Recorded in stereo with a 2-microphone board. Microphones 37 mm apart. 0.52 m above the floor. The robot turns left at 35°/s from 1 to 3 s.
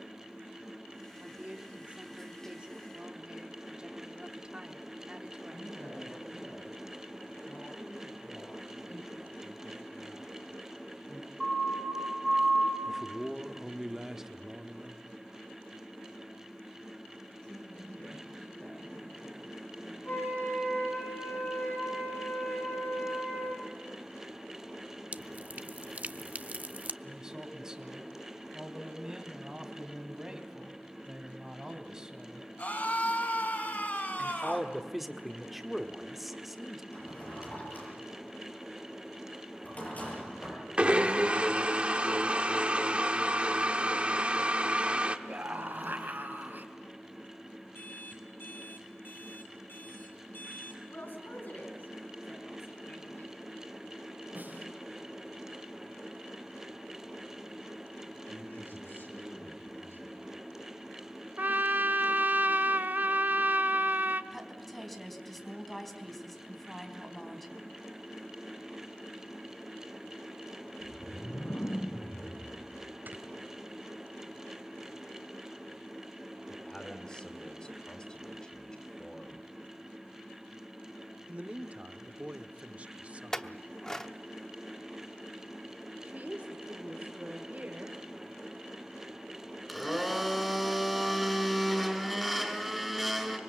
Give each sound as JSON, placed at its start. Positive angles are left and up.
{"t": 1.2, "sound": "a woman speaking", "azimuth_deg": -70, "distance_m": 1.1}
{"t": 5.5, "sound": "a man speaking", "side_deg": 55, "distance_m": 6.0}
{"t": 11.4, "sound": "a siren", "side_deg": -10, "distance_m": 8.0}
{"t": 12.8, "sound": "a man speaking", "side_deg": -15, "distance_m": 1.0}
{"t": 17.4, "sound": "a woman speaking", "side_deg": 30, "distance_m": 9.5}
{"t": 20.1, "sound": "a flute", "side_deg": 85, "distance_m": 8.5}
{"t": 25.1, "sound": "dripping", "side_deg": -50, "distance_m": 0.6}
{"t": 27.0, "sound": "a man speaking", "side_deg": -20, "distance_m": 3.0}
{"t": 32.6, "sound": "a scream", "side_deg": 55, "distance_m": 3.5}
{"t": 34.2, "sound": "a man speaking", "side_deg": -5, "distance_m": 1.4}
{"t": 36.9, "sound": "a drawer", "side_deg": 50, "distance_m": 7.5}
{"t": 40.8, "sound": "a blender", "side_deg": -35, "distance_m": 1.1}
{"t": 45.3, "sound": "a scream", "side_deg": -65, "distance_m": 4.0}
{"t": 47.8, "sound": "an alarm clock", "side_deg": 85, "distance_m": 3.0}
{"t": 50.9, "sound": "a woman speaking", "side_deg": 65, "distance_m": 5.0}
{"t": 54.4, "sound": "a snare drum", "side_deg": -55, "distance_m": 5.0}
{"t": 58.3, "sound": "a man speaking", "side_deg": 85, "distance_m": 10.0}
{"t": 61.4, "sound": "a trumpet", "side_deg": -60, "distance_m": 0.7}
{"t": 64.3, "sound": "a woman speaking", "side_deg": 5, "distance_m": 3.0}
{"t": 70.8, "sound": "a whoosh", "side_deg": 70, "distance_m": 1.7}
{"t": 73.1, "sound": "snoring", "side_deg": -60, "distance_m": 3.5}
{"t": 76.5, "sound": "a man speaking", "side_deg": 25, "distance_m": 3.0}
{"t": 81.3, "sound": "a man speaking", "side_deg": -40, "distance_m": 0.9}
{"t": 83.3, "sound": "a clink", "side_deg": 15, "distance_m": 0.8}
{"t": 86.0, "sound": "a woman speaking", "side_deg": -50, "distance_m": 2.0}
{"t": 89.7, "sound": "a blender", "side_deg": 0, "distance_m": 2.5}